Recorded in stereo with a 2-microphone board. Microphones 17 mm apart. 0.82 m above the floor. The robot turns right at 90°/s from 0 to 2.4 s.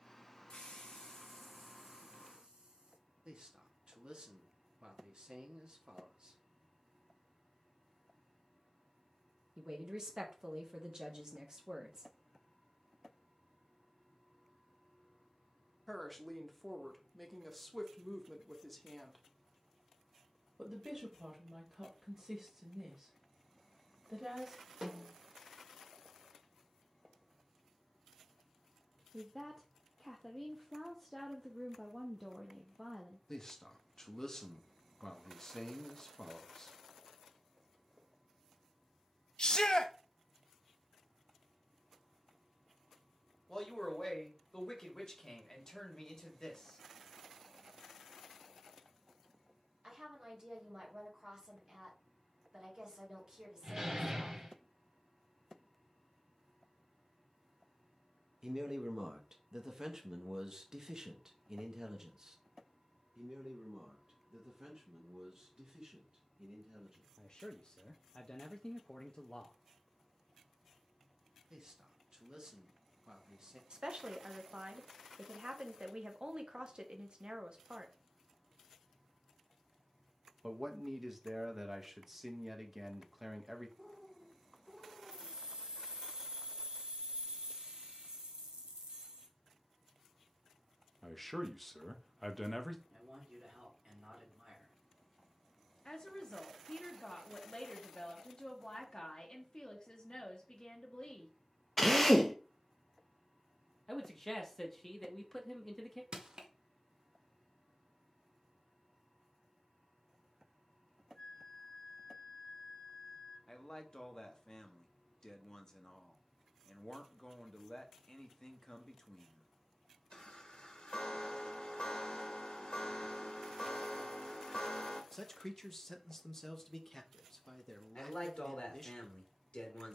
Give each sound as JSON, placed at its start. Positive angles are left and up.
{"t": 0.5, "sound": "a hiss", "azimuth_deg": 85, "distance_m": 0.7}
{"t": 3.2, "sound": "a man speaking", "side_deg": -60, "distance_m": 1.1}
{"t": 9.6, "sound": "a woman speaking", "side_deg": -40, "distance_m": 0.7}
{"t": 15.9, "sound": "a woman speaking", "side_deg": 5, "distance_m": 0.9}
{"t": 20.6, "sound": "a woman speaking", "side_deg": -10, "distance_m": 1.1}
{"t": 24.8, "sound": "a snare drum", "side_deg": -55, "distance_m": 2.0}
{"t": 29.1, "sound": "a woman speaking", "side_deg": 0, "distance_m": 0.7}
{"t": 33.3, "sound": "a man speaking", "side_deg": 25, "distance_m": 0.7}
{"t": 39.4, "sound": "a shout", "side_deg": 45, "distance_m": 0.5}
{"t": 43.5, "sound": "a man speaking", "side_deg": 30, "distance_m": 1.5}
{"t": 49.8, "sound": "a woman speaking", "side_deg": -40, "distance_m": 2.5}
{"t": 53.6, "sound": "a door slam", "side_deg": -35, "distance_m": 1.4}
{"t": 58.4, "sound": "a man speaking", "side_deg": -30, "distance_m": 0.7}
{"t": 63.1, "sound": "a man speaking", "side_deg": -45, "distance_m": 1.1}
{"t": 67.2, "sound": "a man speaking", "side_deg": 50, "distance_m": 0.5}
{"t": 71.5, "sound": "a man speaking", "side_deg": -40, "distance_m": 1.0}
{"t": 73.7, "sound": "a woman speaking", "side_deg": -60, "distance_m": 0.9}
{"t": 80.4, "sound": "a man speaking", "side_deg": -20, "distance_m": 0.7}
{"t": 83.8, "sound": "a bird", "side_deg": 5, "distance_m": 2.0}
{"t": 85.1, "sound": "keys jangling", "side_deg": -75, "distance_m": 0.8}
{"t": 91.0, "sound": "a man speaking", "side_deg": 5, "distance_m": 0.5}
{"t": 92.9, "sound": "a man speaking", "side_deg": -55, "distance_m": 3.0}
{"t": 95.8, "sound": "a woman speaking", "side_deg": 45, "distance_m": 0.9}
{"t": 101.8, "sound": "a drill", "side_deg": 10, "distance_m": 0.8}
{"t": 103.9, "sound": "a man speaking", "side_deg": 15, "distance_m": 0.7}
{"t": 106.1, "sound": "crushing", "side_deg": -55, "distance_m": 0.8}
{"t": 111.2, "sound": "a flute", "side_deg": 55, "distance_m": 0.8}
{"t": 113.5, "sound": "a man speaking", "side_deg": 35, "distance_m": 0.7}
{"t": 120.1, "sound": "a chime", "side_deg": 75, "distance_m": 1.1}
{"t": 125.1, "sound": "a man speaking", "side_deg": 20, "distance_m": 0.7}
{"t": 128.0, "sound": "a man speaking", "side_deg": 70, "distance_m": 1.4}